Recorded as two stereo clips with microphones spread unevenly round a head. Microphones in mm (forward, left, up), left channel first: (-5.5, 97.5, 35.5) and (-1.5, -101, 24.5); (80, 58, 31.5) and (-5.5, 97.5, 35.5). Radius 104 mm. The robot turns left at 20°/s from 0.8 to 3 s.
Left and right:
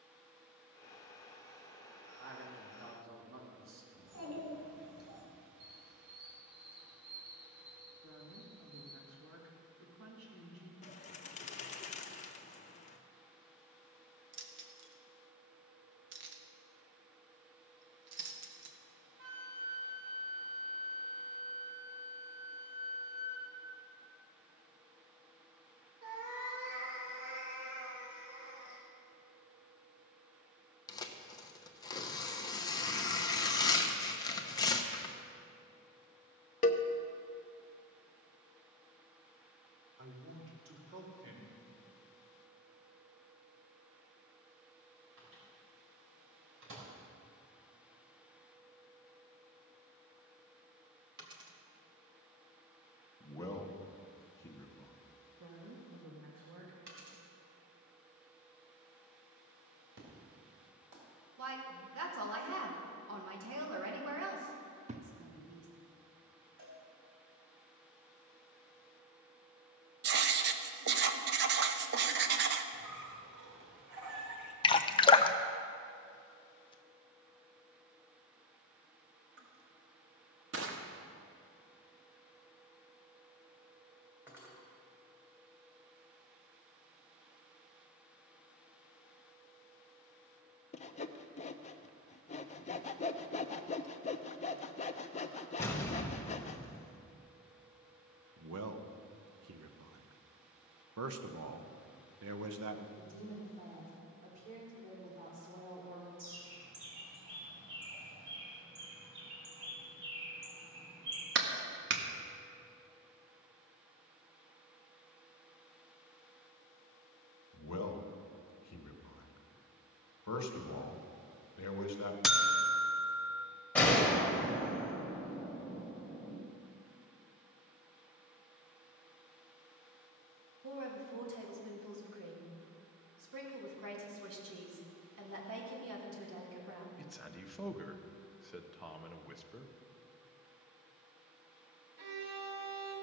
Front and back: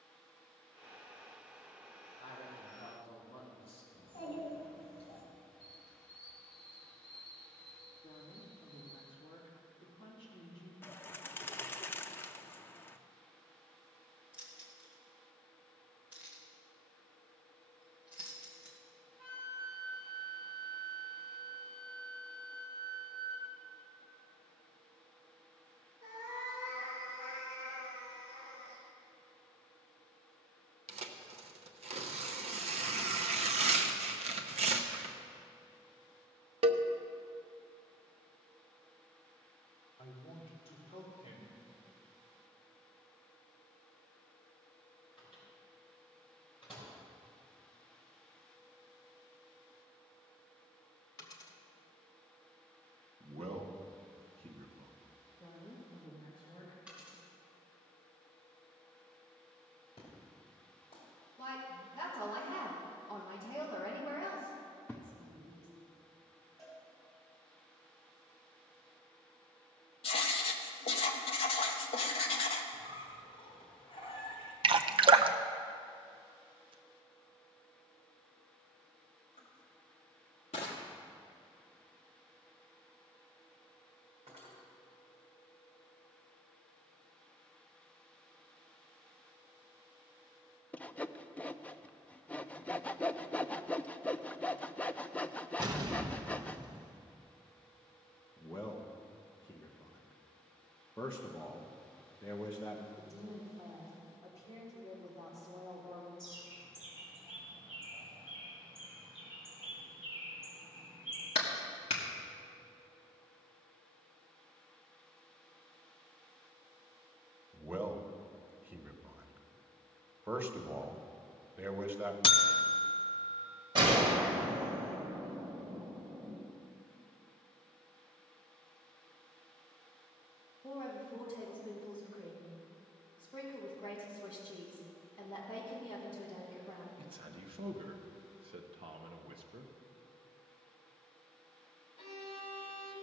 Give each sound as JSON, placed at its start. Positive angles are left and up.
{"t": 2.2, "sound": "a man speaking", "azimuth_deg": -50, "distance_m": 3.0}
{"t": 3.9, "sound": "a child speaking", "azimuth_deg": -75, "distance_m": 5.0}
{"t": 5.6, "sound": "a squeak", "azimuth_deg": -90, "distance_m": 3.0}
{"t": 8.0, "sound": "a woman speaking", "azimuth_deg": -80, "distance_m": 3.0}
{"t": 10.8, "sound": "a bird", "azimuth_deg": 40, "distance_m": 0.6}
{"t": 14.3, "sound": "keys jangling", "azimuth_deg": -120, "distance_m": 1.1}
{"t": 19.2, "sound": "a flute", "azimuth_deg": -115, "distance_m": 2.5}
{"t": 26.0, "sound": "a cat meowing", "azimuth_deg": -55, "distance_m": 4.0}
{"t": 30.9, "sound": "tearing paper", "azimuth_deg": 165, "distance_m": 0.8}
{"t": 36.6, "sound": "a cowbell", "azimuth_deg": 145, "distance_m": 0.7}
{"t": 40.0, "sound": "a man speaking", "azimuth_deg": -65, "distance_m": 3.0}
{"t": 45.2, "sound": "a microwave", "azimuth_deg": -115, "distance_m": 4.0}
{"t": 51.2, "sound": "a dropped coin", "azimuth_deg": -30, "distance_m": 1.1}
{"t": 53.2, "sound": "a man speaking", "azimuth_deg": 165, "distance_m": 1.6}
{"t": 55.4, "sound": "a woman speaking", "azimuth_deg": -95, "distance_m": 1.9}
{"t": 56.9, "sound": "a dropped coin", "azimuth_deg": -120, "distance_m": 2.5}
{"t": 60.0, "sound": "an explosion", "azimuth_deg": -70, "distance_m": 3.0}
{"t": 61.4, "sound": "a woman speaking", "azimuth_deg": -95, "distance_m": 1.6}
{"t": 64.9, "sound": "a thud", "azimuth_deg": -95, "distance_m": 0.7}
{"t": 66.6, "sound": "a cowbell", "azimuth_deg": -135, "distance_m": 4.0}
{"t": 70.0, "sound": "writing", "azimuth_deg": -50, "distance_m": 0.7}
{"t": 72.7, "sound": "a squeak", "azimuth_deg": -60, "distance_m": 1.7}
{"t": 74.6, "sound": "dripping", "azimuth_deg": 155, "distance_m": 0.5}
{"t": 79.4, "sound": "crushing", "azimuth_deg": -60, "distance_m": 1.3}
{"t": 84.3, "sound": "cutlery clinking", "azimuth_deg": -170, "distance_m": 2.5}
{"t": 90.7, "sound": "sawing", "azimuth_deg": 45, "distance_m": 0.5}
{"t": 95.6, "sound": "an explosion", "azimuth_deg": 160, "distance_m": 0.7}
{"t": 98.4, "sound": "a man speaking", "azimuth_deg": -105, "distance_m": 1.0}
{"t": 103.0, "sound": "a woman speaking", "azimuth_deg": -140, "distance_m": 3.0}
{"t": 106.2, "sound": "a bird", "azimuth_deg": -115, "distance_m": 4.5}
{"t": 111.3, "sound": "a clap", "azimuth_deg": -50, "distance_m": 1.1}
{"t": 117.5, "sound": "a man speaking", "azimuth_deg": 85, "distance_m": 1.3}
{"t": 122.2, "sound": "a buzzer", "azimuth_deg": 0, "distance_m": 0.7}
{"t": 123.8, "sound": "a gunshot", "azimuth_deg": 170, "distance_m": 1.4}
{"t": 130.6, "sound": "a woman speaking", "azimuth_deg": -100, "distance_m": 2.5}
{"t": 137.0, "sound": "a man speaking", "azimuth_deg": -175, "distance_m": 0.9}
{"t": 142.0, "sound": "a violin", "azimuth_deg": -50, "distance_m": 2.0}